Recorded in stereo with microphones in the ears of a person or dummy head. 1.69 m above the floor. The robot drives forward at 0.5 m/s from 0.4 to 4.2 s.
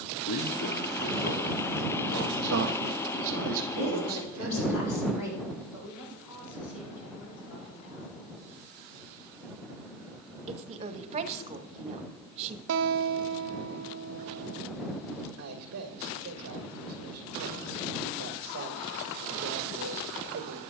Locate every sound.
0.3 s a man speaking: 65° left (ahead or behind), 1.1 m; by 2.3 s 35° left (ahead or behind), 1.7 m
2.4 s a man speaking: 80° right, 1.2 m; by 4.7 s 50° right (ahead or behind), 1.5 m
3.7 s a woman speaking: 85° left, 4.5 m
5.7 s a woman speaking: 85° left, 7.5 m
10.5 s a woman speaking: 35° right (ahead or behind), 0.9 m
12.7 s a guitar: 70° right (ahead or behind), 0.8 m
15.4 s a man speaking: 50° right (ahead or behind), 1.8 m